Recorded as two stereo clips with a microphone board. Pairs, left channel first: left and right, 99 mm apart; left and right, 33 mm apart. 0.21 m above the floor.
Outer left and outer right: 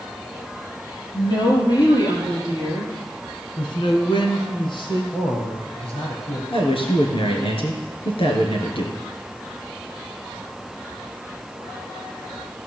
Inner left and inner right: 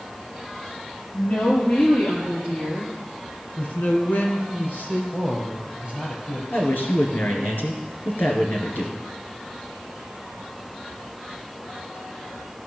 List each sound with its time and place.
1.1 s a woman speaking: 45° left (ahead or behind), 5 m
3.6 s a man speaking: 55° left (ahead or behind), 2.5 m
5.1 s a man speaking: 75° left (ahead or behind), 5 m
6.5 s a man speaking: 65° left (ahead or behind), 2.5 m